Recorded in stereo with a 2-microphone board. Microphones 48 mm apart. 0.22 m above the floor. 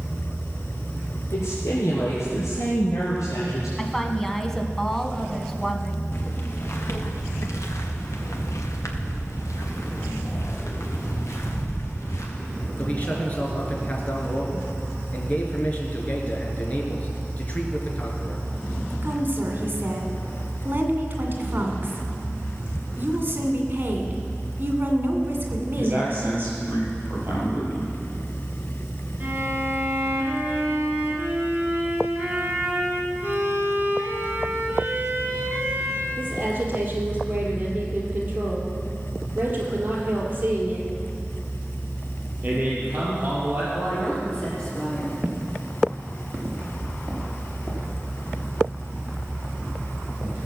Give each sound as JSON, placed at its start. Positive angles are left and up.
{"t": 1.3, "sound": "a woman speaking", "side_deg": 70, "distance_m": 4.5}
{"t": 3.8, "sound": "a woman speaking", "side_deg": 10, "distance_m": 1.4}
{"t": 6.1, "sound": "footsteps", "side_deg": 50, "distance_m": 2.5}
{"t": 12.8, "sound": "a man speaking", "side_deg": 30, "distance_m": 3.0}
{"t": 19.0, "sound": "a woman speaking", "side_deg": -40, "distance_m": 2.5}
{"t": 25.8, "sound": "a man speaking", "side_deg": -40, "distance_m": 6.5}
{"t": 29.2, "sound": "a violin", "side_deg": -35, "distance_m": 3.5}
{"t": 36.2, "sound": "a woman speaking", "side_deg": -35, "distance_m": 4.5}
{"t": 42.4, "sound": "a man speaking", "side_deg": -30, "distance_m": 4.5}
{"t": 43.7, "sound": "a woman speaking", "side_deg": 20, "distance_m": 6.5}
{"t": 45.2, "sound": "footsteps", "side_deg": -20, "distance_m": 2.5}